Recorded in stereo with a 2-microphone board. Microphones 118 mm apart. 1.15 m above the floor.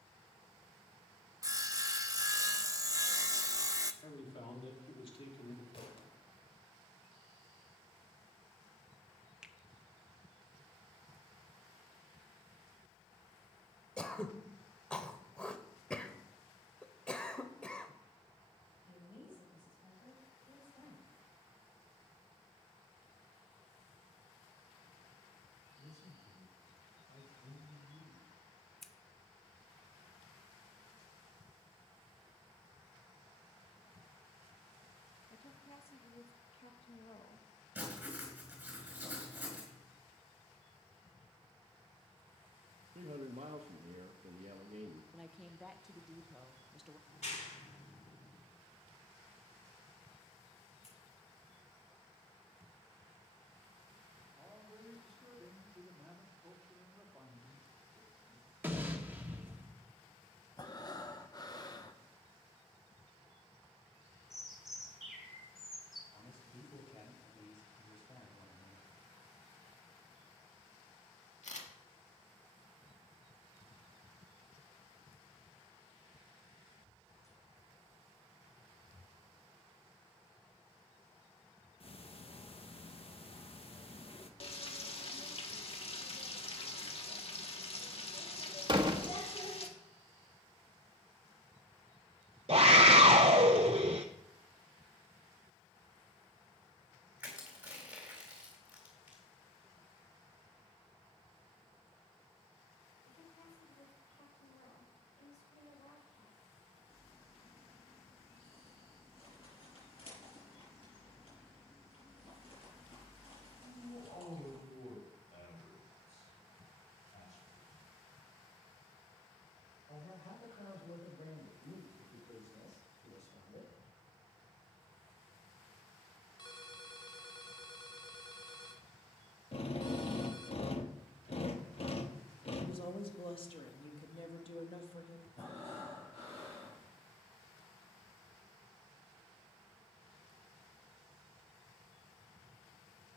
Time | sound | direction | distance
1.4 | sawing | 30° right (ahead or behind) | 0.6 m
4.0 | a man speaking | 50° left (ahead or behind) | 3 m
5.7 | a thud | 55° left (ahead or behind) | 1.9 m
9.4 | a finger snap | 5° right (ahead or behind) | 0.9 m
14.0 | throat clearing | 10° left (ahead or behind) | 1.0 m
18.8 | a woman speaking | 40° left (ahead or behind) | 7 m
25.8 | a man speaking | 85° left | 5 m
28.8 | scissors | 5° left (ahead or behind) | 1.0 m
35.3 | a woman speaking | 55° left (ahead or behind) | 1.4 m
37.8 | writing | 15° right (ahead or behind) | 5.5 m
43.0 | a man speaking | 75° right (ahead or behind) | 0.9 m
45.1 | a woman speaking | 5° right (ahead or behind) | 1.0 m
47.1 | a clap | 75° left (ahead or behind) | 2 m
50.8 | scissors | 60° left (ahead or behind) | 7.5 m
54.4 | a man speaking | 5° right (ahead or behind) | 3.5 m
58.6 | an explosion | 15° right (ahead or behind) | 1.5 m
60.6 | breathing | 35° left (ahead or behind) | 0.9 m
64.3 | a bird | centre (ahead or behind) | 3.5 m
66.1 | a man speaking | 55° left (ahead or behind) | 4.5 m
71.4 | a camera shutter | 90° left | 1.8 m
76.8 | footsteps | 30° left (ahead or behind) | 3.5 m
81.8 | ticking | 55° left (ahead or behind) | 1.1 m
84.4 | frying | 55° left (ahead or behind) | 1.5 m
88.7 | a door slam | 40° right (ahead or behind) | 1.0 m
92.5 | a scream | 55° right (ahead or behind) | 0.6 m
97.2 | crushing | 15° right (ahead or behind) | 4 m
103.0 | a woman speaking | 80° left | 5.5 m
106.9 | crumpling | 50° left (ahead or behind) | 8 m
113.6 | a man speaking | 75° left (ahead or behind) | 7 m
119.9 | a man speaking | 85° left | 5 m
126.4 | a ringtone | 40° left (ahead or behind) | 1.0 m
129.5 | a drill | 60° left (ahead or behind) | 0.8 m
132.6 | a woman speaking | 50° left (ahead or behind) | 1.5 m
135.4 | breathing | 60° left (ahead or behind) | 6.5 m